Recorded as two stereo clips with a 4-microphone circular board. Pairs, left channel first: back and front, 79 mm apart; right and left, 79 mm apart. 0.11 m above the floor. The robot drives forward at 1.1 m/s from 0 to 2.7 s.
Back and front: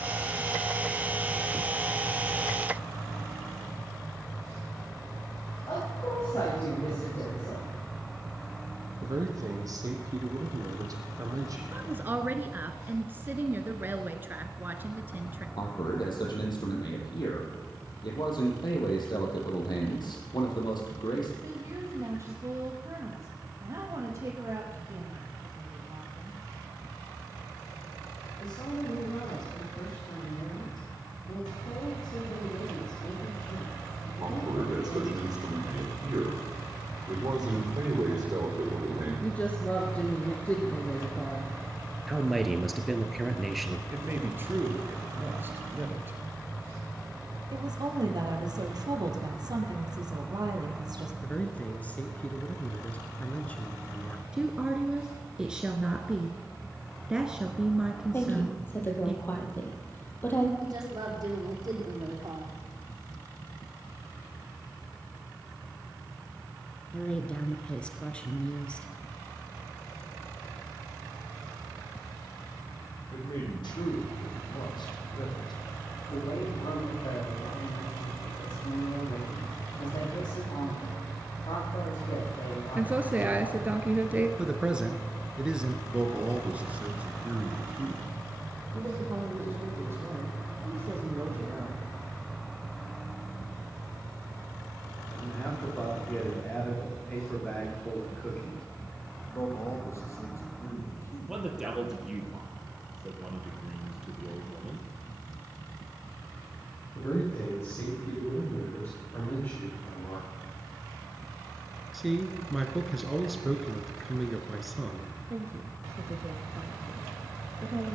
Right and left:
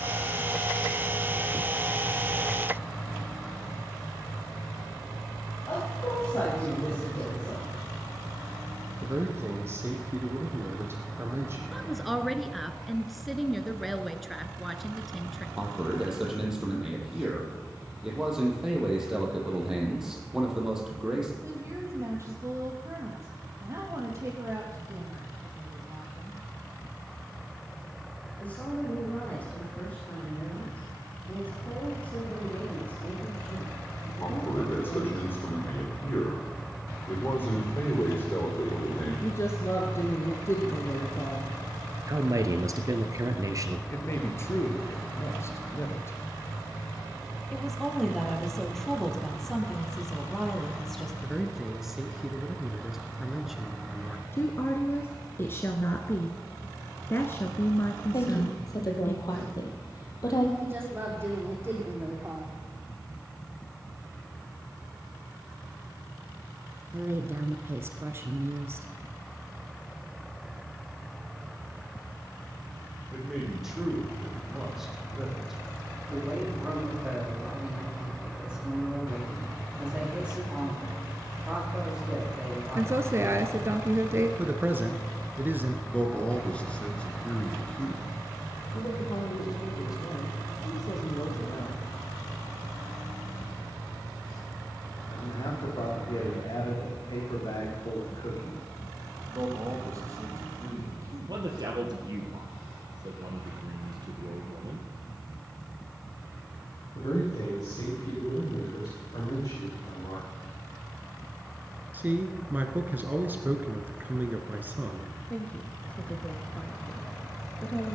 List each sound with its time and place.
5.7 s a woman speaking: 145° right, 8 m
9.0 s a man speaking: 35° left, 3.5 m
11.7 s a woman speaking: straight ahead, 1.3 m
15.6 s a man speaking: 175° left, 3.5 m
21.4 s a woman speaking: 45° left, 4 m
28.4 s a woman speaking: 160° right, 5 m
34.2 s a man speaking: 30° right, 5.5 m
39.2 s a woman speaking: 120° right, 1.9 m
42.1 s a man speaking: 90° left, 1.7 m
43.9 s a man speaking: 50° right, 2 m
47.5 s a woman speaking: 5° right, 2.5 m
51.2 s a man speaking: 170° left, 1.1 m
54.3 s a woman speaking: 70° right, 1.2 m
58.1 s a woman speaking: 120° right, 3.5 m
60.6 s a woman speaking: 30° left, 5 m
66.9 s a woman speaking: 115° left, 1.4 m
73.1 s a man speaking: 175° left, 4.5 m
76.1 s a man speaking: 170° left, 9 m
82.8 s a woman speaking: 60° left, 1.5 m
84.4 s a man speaking: 65° left, 1.3 m
85.8 s a man speaking: 40° right, 1.8 m
88.7 s a man speaking: 60° right, 5 m
95.1 s a man speaking: 110° right, 6.5 m
99.3 s a man speaking: 130° left, 3.5 m
101.3 s a man speaking: 80° left, 2.5 m
107.0 s a man speaking: 130° right, 7 m
111.9 s a man speaking: 90° left, 1.6 m
115.3 s a woman speaking: 30° right, 1.5 m